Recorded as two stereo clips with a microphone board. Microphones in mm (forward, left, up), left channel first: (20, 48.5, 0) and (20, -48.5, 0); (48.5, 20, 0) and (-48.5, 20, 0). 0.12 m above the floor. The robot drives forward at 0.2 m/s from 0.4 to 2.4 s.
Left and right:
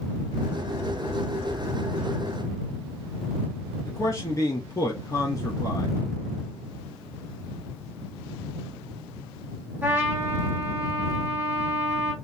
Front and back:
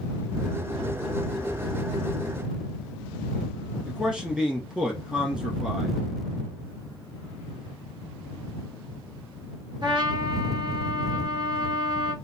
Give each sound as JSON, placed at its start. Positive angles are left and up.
{"t": 3.9, "sound": "a man speaking", "azimuth_deg": 105, "distance_m": 1.7}
{"t": 9.8, "sound": "a trumpet", "azimuth_deg": -155, "distance_m": 1.5}